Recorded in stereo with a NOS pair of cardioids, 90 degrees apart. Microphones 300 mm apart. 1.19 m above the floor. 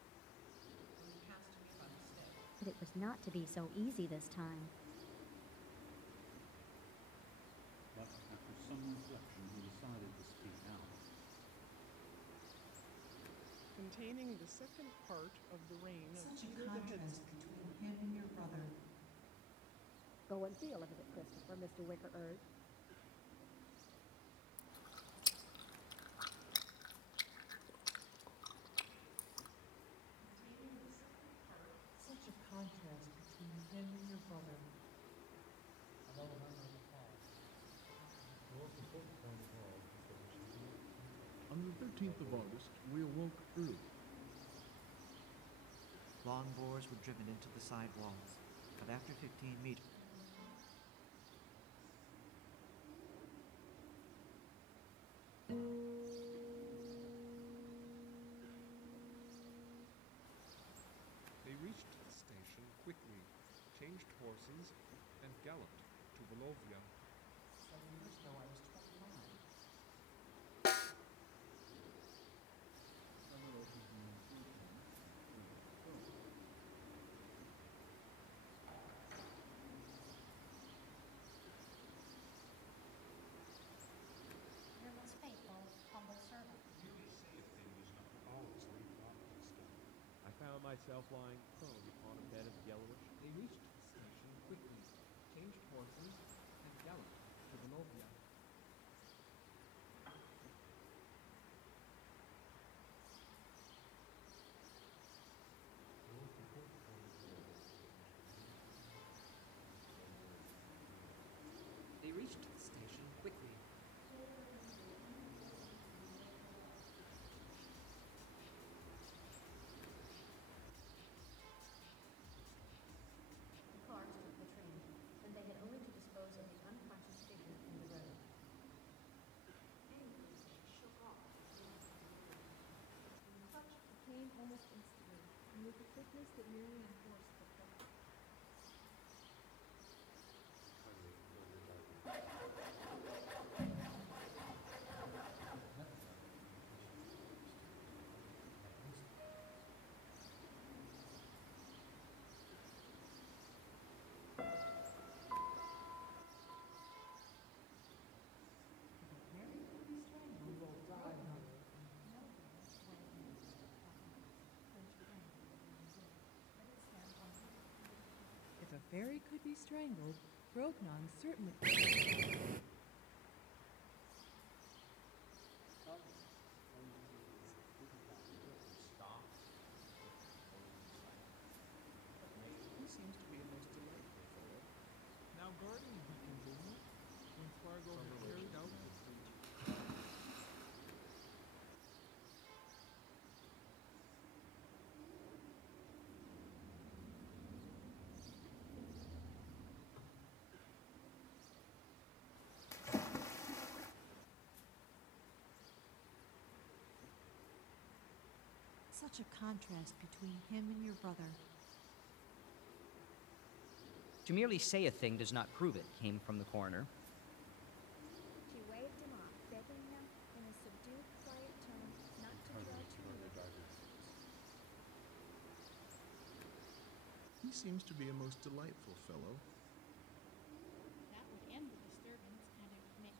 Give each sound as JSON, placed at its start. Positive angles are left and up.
{"t": 1.0, "sound": "a woman speaking", "azimuth_deg": -60, "distance_m": 6.0}
{"t": 2.6, "sound": "a woman speaking", "azimuth_deg": 5, "distance_m": 0.9}
{"t": 7.9, "sound": "a man speaking", "azimuth_deg": -25, "distance_m": 2.0}
{"t": 13.7, "sound": "a woman speaking", "azimuth_deg": -25, "distance_m": 0.6}
{"t": 16.1, "sound": "a woman speaking", "azimuth_deg": -35, "distance_m": 9.0}
{"t": 20.3, "sound": "a woman speaking", "azimuth_deg": 5, "distance_m": 0.9}
{"t": 24.6, "sound": "chewing", "azimuth_deg": 15, "distance_m": 1.3}
{"t": 30.2, "sound": "a woman speaking", "azimuth_deg": -45, "distance_m": 9.0}
{"t": 32.0, "sound": "a woman speaking", "azimuth_deg": 5, "distance_m": 4.5}
{"t": 36.1, "sound": "a man speaking", "azimuth_deg": 15, "distance_m": 6.5}
{"t": 38.5, "sound": "a man speaking", "azimuth_deg": -25, "distance_m": 4.5}
{"t": 41.5, "sound": "a man speaking", "azimuth_deg": -45, "distance_m": 0.8}
{"t": 46.2, "sound": "a man speaking", "azimuth_deg": -70, "distance_m": 1.1}
{"t": 49.9, "sound": "a woman speaking", "azimuth_deg": -60, "distance_m": 9.0}
{"t": 55.5, "sound": "a guitar", "azimuth_deg": -50, "distance_m": 6.5}
{"t": 61.4, "sound": "a man speaking", "azimuth_deg": -35, "distance_m": 1.0}
{"t": 67.6, "sound": "a woman speaking", "azimuth_deg": -15, "distance_m": 7.5}
{"t": 70.7, "sound": "a snare drum", "azimuth_deg": 35, "distance_m": 0.7}
{"t": 73.3, "sound": "a man speaking", "azimuth_deg": -55, "distance_m": 2.0}
{"t": 78.7, "sound": "knocking", "azimuth_deg": -30, "distance_m": 9.5}
{"t": 84.8, "sound": "a woman speaking", "azimuth_deg": 0, "distance_m": 7.0}
{"t": 86.7, "sound": "a man speaking", "azimuth_deg": -25, "distance_m": 8.5}
{"t": 88.1, "sound": "a man speaking", "azimuth_deg": -30, "distance_m": 2.5}
{"t": 90.2, "sound": "a man speaking", "azimuth_deg": -50, "distance_m": 0.6}
{"t": 93.2, "sound": "a man speaking", "azimuth_deg": 60, "distance_m": 1.3}
{"t": 100.0, "sound": "a piano", "azimuth_deg": -10, "distance_m": 9.0}
{"t": 106.1, "sound": "a man speaking", "azimuth_deg": 20, "distance_m": 4.5}
{"t": 112.0, "sound": "a man speaking", "azimuth_deg": -50, "distance_m": 2.5}
{"t": 114.1, "sound": "a woman speaking", "azimuth_deg": -40, "distance_m": 8.5}
{"t": 117.1, "sound": "a snare drum", "azimuth_deg": 55, "distance_m": 4.5}
{"t": 123.7, "sound": "a woman speaking", "azimuth_deg": -10, "distance_m": 7.0}
{"t": 129.9, "sound": "a woman speaking", "azimuth_deg": -70, "distance_m": 5.0}
{"t": 133.9, "sound": "a woman speaking", "azimuth_deg": 30, "distance_m": 1.6}
{"t": 137.8, "sound": "a pop", "azimuth_deg": -20, "distance_m": 1.1}
{"t": 140.6, "sound": "a man speaking", "azimuth_deg": 30, "distance_m": 3.5}
{"t": 142.1, "sound": "scissors", "azimuth_deg": -5, "distance_m": 8.0}
{"t": 145.7, "sound": "a man speaking", "azimuth_deg": -15, "distance_m": 8.5}
{"t": 149.2, "sound": "a piano", "azimuth_deg": -55, "distance_m": 8.0}
{"t": 154.4, "sound": "a piano", "azimuth_deg": 0, "distance_m": 4.0}
{"t": 159.0, "sound": "a woman speaking", "azimuth_deg": -15, "distance_m": 8.5}
{"t": 160.4, "sound": "a woman speaking", "azimuth_deg": 20, "distance_m": 4.5}
{"t": 162.0, "sound": "a woman speaking", "azimuth_deg": -5, "distance_m": 7.5}
{"t": 168.6, "sound": "a woman speaking", "azimuth_deg": 35, "distance_m": 0.8}
{"t": 171.6, "sound": "a bird", "azimuth_deg": -25, "distance_m": 0.9}
{"t": 175.8, "sound": "a man speaking", "azimuth_deg": 10, "distance_m": 3.5}
{"t": 178.7, "sound": "a man speaking", "azimuth_deg": -15, "distance_m": 7.5}
{"t": 182.8, "sound": "a man speaking", "azimuth_deg": -30, "distance_m": 1.6}
{"t": 185.3, "sound": "a man speaking", "azimuth_deg": 50, "distance_m": 1.0}
{"t": 187.9, "sound": "a man speaking", "azimuth_deg": 70, "distance_m": 3.0}
{"t": 189.4, "sound": "a splash", "azimuth_deg": -55, "distance_m": 5.0}
{"t": 196.1, "sound": "a sliding door", "azimuth_deg": -20, "distance_m": 2.5}
{"t": 200.0, "sound": "a cupboard door", "azimuth_deg": 65, "distance_m": 2.5}
{"t": 202.7, "sound": "a splash", "azimuth_deg": 10, "distance_m": 1.6}
{"t": 208.9, "sound": "a woman speaking", "azimuth_deg": -65, "distance_m": 0.9}
{"t": 214.3, "sound": "a man speaking", "azimuth_deg": 65, "distance_m": 0.5}
{"t": 218.5, "sound": "a woman speaking", "azimuth_deg": 35, "distance_m": 0.9}
{"t": 222.3, "sound": "a man speaking", "azimuth_deg": -30, "distance_m": 3.0}
{"t": 227.4, "sound": "a man speaking", "azimuth_deg": -50, "distance_m": 0.8}
{"t": 231.1, "sound": "a woman speaking", "azimuth_deg": 25, "distance_m": 2.5}